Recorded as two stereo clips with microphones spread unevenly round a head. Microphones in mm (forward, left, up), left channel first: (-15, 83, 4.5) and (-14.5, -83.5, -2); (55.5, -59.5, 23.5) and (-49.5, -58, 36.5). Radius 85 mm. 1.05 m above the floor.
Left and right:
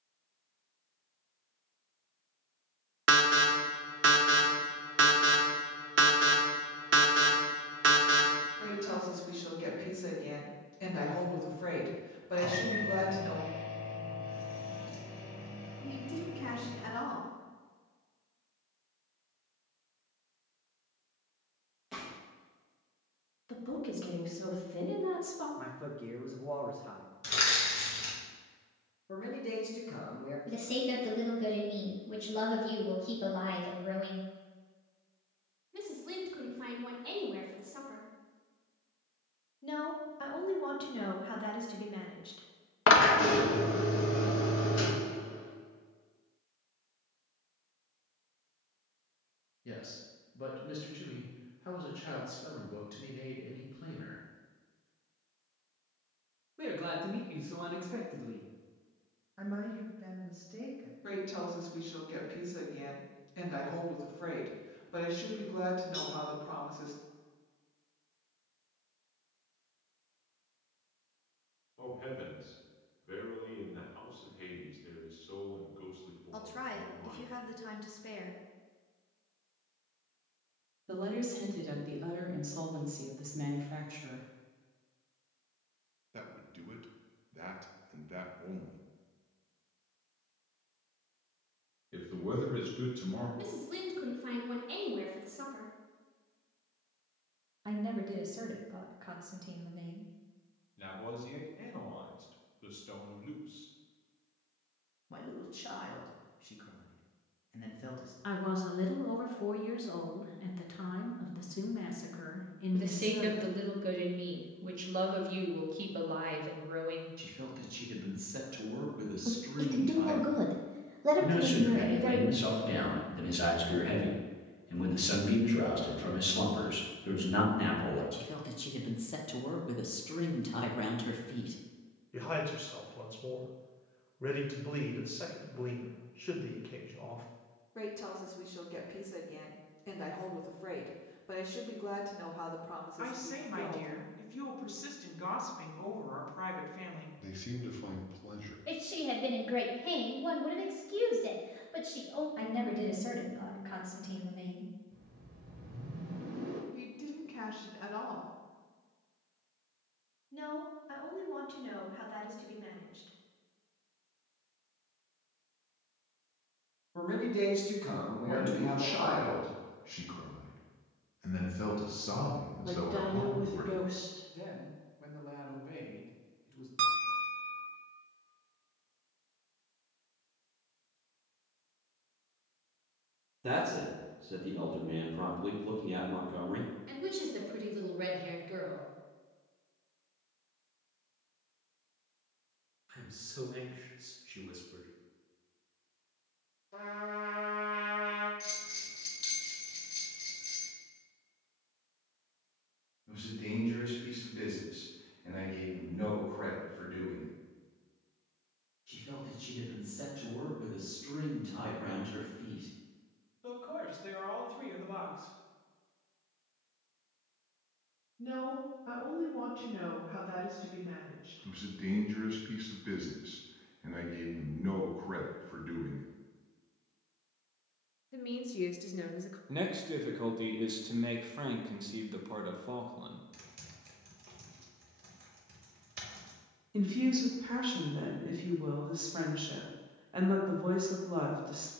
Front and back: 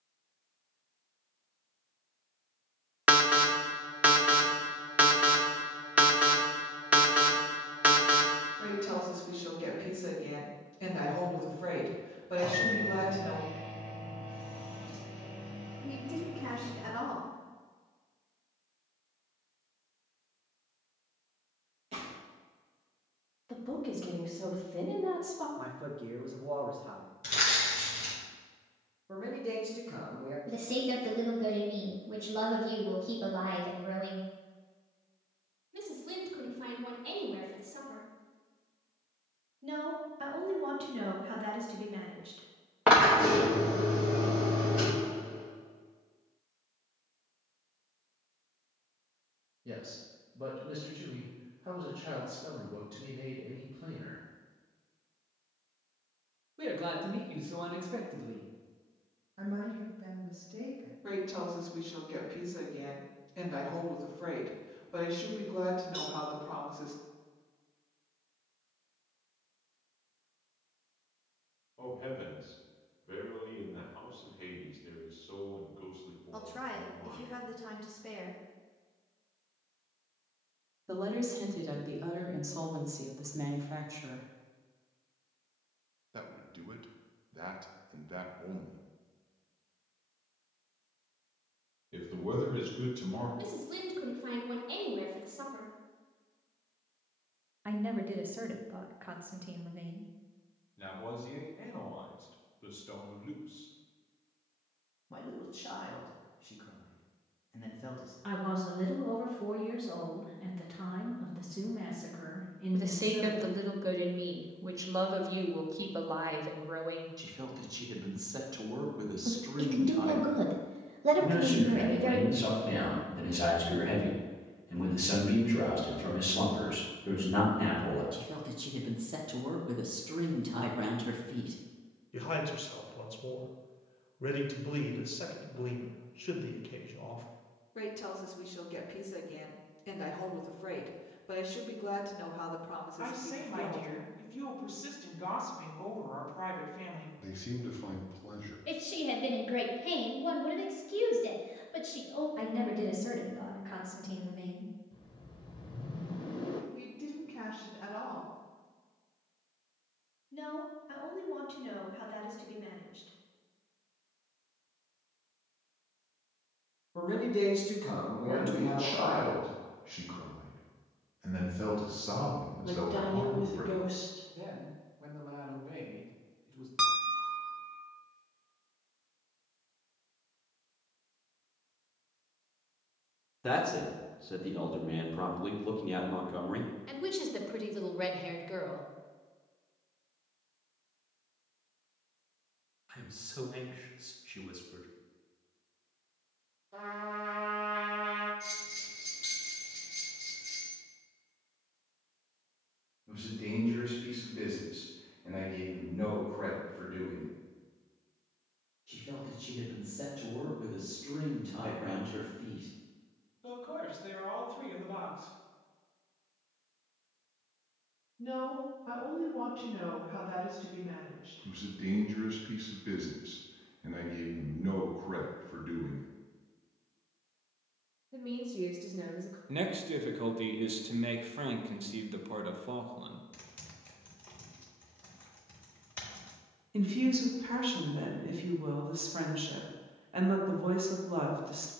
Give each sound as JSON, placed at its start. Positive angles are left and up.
{"t": 3.1, "sound": "an alarm", "azimuth_deg": -105, "distance_m": 0.9}
{"t": 8.6, "sound": "a woman speaking", "azimuth_deg": 50, "distance_m": 1.9}
{"t": 12.4, "sound": "a microwave", "azimuth_deg": 120, "distance_m": 1.4}
{"t": 15.8, "sound": "a woman speaking", "azimuth_deg": 85, "distance_m": 1.6}
{"t": 21.9, "sound": "a gunshot", "azimuth_deg": 180, "distance_m": 0.9}
{"t": 23.5, "sound": "a woman speaking", "azimuth_deg": 90, "distance_m": 1.4}
{"t": 25.6, "sound": "a man speaking", "azimuth_deg": 170, "distance_m": 0.9}
{"t": 27.2, "sound": "crushing", "azimuth_deg": 45, "distance_m": 1.7}
{"t": 29.1, "sound": "a man speaking", "azimuth_deg": 105, "distance_m": 0.9}
{"t": 30.5, "sound": "a woman speaking", "azimuth_deg": 115, "distance_m": 0.9}
{"t": 35.7, "sound": "a woman speaking", "azimuth_deg": -160, "distance_m": 1.5}
{"t": 39.6, "sound": "a woman speaking", "azimuth_deg": 150, "distance_m": 0.7}
{"t": 42.9, "sound": "a drill", "azimuth_deg": 95, "distance_m": 1.2}
{"t": 49.6, "sound": "a man speaking", "azimuth_deg": 120, "distance_m": 0.9}
{"t": 56.6, "sound": "a man speaking", "azimuth_deg": -165, "distance_m": 0.9}
{"t": 59.4, "sound": "a woman speaking", "azimuth_deg": -170, "distance_m": 1.1}
{"t": 61.0, "sound": "a woman speaking", "azimuth_deg": 85, "distance_m": 1.5}
{"t": 65.9, "sound": "a cowbell", "azimuth_deg": 105, "distance_m": 1.8}
{"t": 71.8, "sound": "a man speaking", "azimuth_deg": 60, "distance_m": 2.0}
{"t": 76.3, "sound": "a woman speaking", "azimuth_deg": 80, "distance_m": 0.6}
{"t": 80.9, "sound": "a woman speaking", "azimuth_deg": -120, "distance_m": 1.0}
{"t": 86.1, "sound": "a man speaking", "azimuth_deg": -140, "distance_m": 0.6}
{"t": 91.9, "sound": "a man speaking", "azimuth_deg": 170, "distance_m": 1.4}
{"t": 93.4, "sound": "a woman speaking", "azimuth_deg": -135, "distance_m": 1.3}
{"t": 97.7, "sound": "a woman speaking", "azimuth_deg": -115, "distance_m": 0.6}
{"t": 100.8, "sound": "a man speaking", "azimuth_deg": 55, "distance_m": 0.9}
{"t": 105.1, "sound": "a man speaking", "azimuth_deg": 60, "distance_m": 0.7}
{"t": 108.2, "sound": "a woman speaking", "azimuth_deg": 90, "distance_m": 0.8}
{"t": 112.7, "sound": "a woman speaking", "azimuth_deg": -120, "distance_m": 0.8}
{"t": 117.2, "sound": "a woman speaking", "azimuth_deg": -125, "distance_m": 1.0}
{"t": 119.2, "sound": "a woman speaking", "azimuth_deg": -160, "distance_m": 0.5}
{"t": 121.2, "sound": "a man speaking", "azimuth_deg": 65, "distance_m": 1.3}
{"t": 128.1, "sound": "a woman speaking", "azimuth_deg": 140, "distance_m": 0.8}
{"t": 132.1, "sound": "a man speaking", "azimuth_deg": 10, "distance_m": 0.8}
{"t": 137.8, "sound": "a woman speaking", "azimuth_deg": 15, "distance_m": 0.7}
{"t": 143.0, "sound": "a woman speaking", "azimuth_deg": 55, "distance_m": 1.0}
{"t": 147.2, "sound": "a man speaking", "azimuth_deg": 55, "distance_m": 0.7}
{"t": 148.7, "sound": "a woman speaking", "azimuth_deg": 15, "distance_m": 0.9}
{"t": 152.4, "sound": "a woman speaking", "azimuth_deg": 85, "distance_m": 1.9}
{"t": 154.9, "sound": "a whoosh", "azimuth_deg": -50, "distance_m": 0.7}
{"t": 156.7, "sound": "a woman speaking", "azimuth_deg": 80, "distance_m": 1.0}
{"t": 160.3, "sound": "a woman speaking", "azimuth_deg": 30, "distance_m": 1.4}
{"t": 166.9, "sound": "a man speaking", "azimuth_deg": 30, "distance_m": 1.4}
{"t": 168.3, "sound": "a man speaking", "azimuth_deg": 95, "distance_m": 0.8}
{"t": 172.6, "sound": "a woman speaking", "azimuth_deg": 15, "distance_m": 0.8}
{"t": 174.3, "sound": "a man speaking", "azimuth_deg": 120, "distance_m": 1.2}
{"t": 176.8, "sound": "a piano", "azimuth_deg": -100, "distance_m": 0.7}
{"t": 183.4, "sound": "a man speaking", "azimuth_deg": -70, "distance_m": 0.8}
{"t": 186.9, "sound": "a woman speaking", "azimuth_deg": -80, "distance_m": 0.9}
{"t": 192.9, "sound": "a man speaking", "azimuth_deg": -100, "distance_m": 1.3}
{"t": 196.7, "sound": "a trumpet", "azimuth_deg": 110, "distance_m": 1.3}
{"t": 198.4, "sound": "a bell", "azimuth_deg": 75, "distance_m": 1.3}
{"t": 203.1, "sound": "a man speaking", "azimuth_deg": 90, "distance_m": 1.7}
{"t": 208.9, "sound": "a woman speaking", "azimuth_deg": 80, "distance_m": 2.0}
{"t": 213.4, "sound": "a man speaking", "azimuth_deg": 40, "distance_m": 1.6}
{"t": 218.2, "sound": "a woman speaking", "azimuth_deg": 40, "distance_m": 1.8}
{"t": 221.4, "sound": "a man speaking", "azimuth_deg": -170, "distance_m": 1.8}
{"t": 228.1, "sound": "a woman speaking", "azimuth_deg": 115, "distance_m": 0.6}
{"t": 229.5, "sound": "a man speaking", "azimuth_deg": -155, "distance_m": 0.6}
{"t": 233.3, "sound": "typing on a keyboard", "azimuth_deg": -80, "distance_m": 1.0}
{"t": 236.7, "sound": "a woman speaking", "azimuth_deg": -150, "distance_m": 0.9}